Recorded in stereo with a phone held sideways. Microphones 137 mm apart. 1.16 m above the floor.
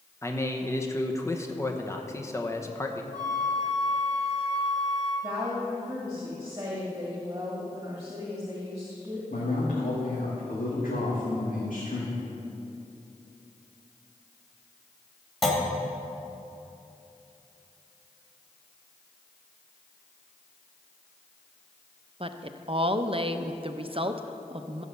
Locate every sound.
0.2 s a man speaking: 20° left (ahead or behind), 1.0 m
3.1 s a flute: 15° left (ahead or behind), 4.5 m
5.2 s a woman speaking: 20° right (ahead or behind), 1.8 m
9.3 s a man speaking: 80° left, 2.5 m
15.4 s a clunk: centre (ahead or behind), 1.9 m
22.2 s a woman speaking: 40° right (ahead or behind), 0.6 m